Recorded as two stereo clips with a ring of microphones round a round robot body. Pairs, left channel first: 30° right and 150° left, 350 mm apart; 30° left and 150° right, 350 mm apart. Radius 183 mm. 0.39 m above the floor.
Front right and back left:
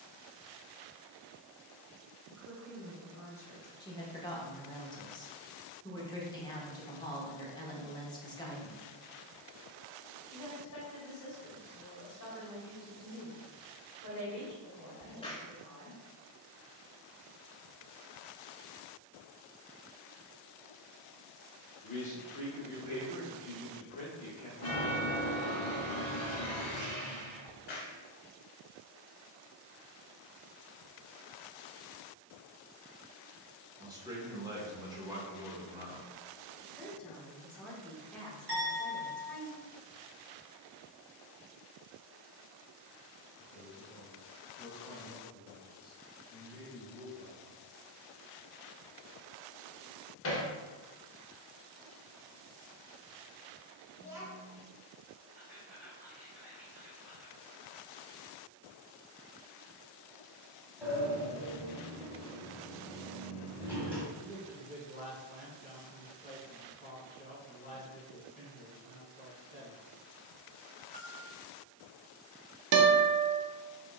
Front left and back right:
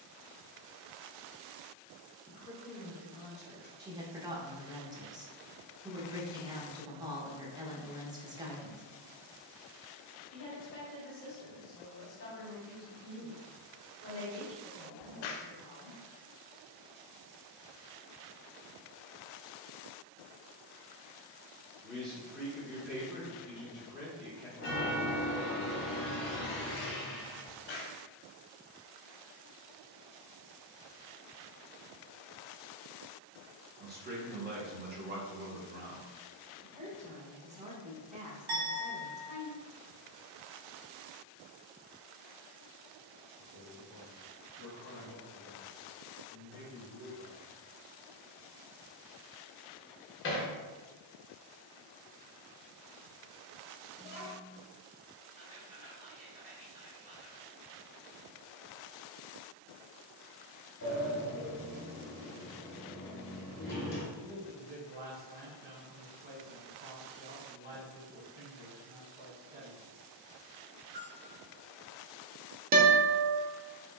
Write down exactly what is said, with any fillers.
Quickly moved closer, she had forgotten her relatives, who were drifting out into the hall under Ellen Olenska's guidance. She had expected resistance or a stubborn refusal to move. When they reached the point, I made the time. Recent freak of your paper refusing to print the account. I'm scraping the legs unless you wipe the door with the brown. The third time it was oddly fast at the sight of a tiny... What is the point? You're crying out for justice. You made me rule that. Glass lamp Johnson was placed on the top shelf and lighted it with fingers not quite steady.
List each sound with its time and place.
2.3 s a woman speaking: 25° right, 1.3 m
3.8 s a woman speaking: 90° right, 0.8 m
10.3 s a woman speaking: 25° right, 1.5 m
15.0 s a crack: 45° left, 0.5 m
21.8 s a man speaking: 55° right, 1.3 m
24.6 s a chime: 5° right, 1.2 m
27.4 s a crack: 25° right, 1.1 m
33.8 s a man speaking: 145° right, 0.8 m
36.6 s a woman speaking: 115° right, 0.8 m
38.5 s a clink: 150° right, 1.6 m
43.4 s a man speaking: 105° right, 1.8 m
50.2 s hammering: 5° right, 0.8 m
54.0 s a child speaking: 70° left, 1.0 m
55.3 s whispering: 125° right, 1.3 m
60.8 s a sliding door: 70° left, 1.3 m
64.1 s a man speaking: 90° right, 1.6 m
70.9 s a bell: 150° right, 2.0 m
72.7 s a guitar: 150° left, 0.6 m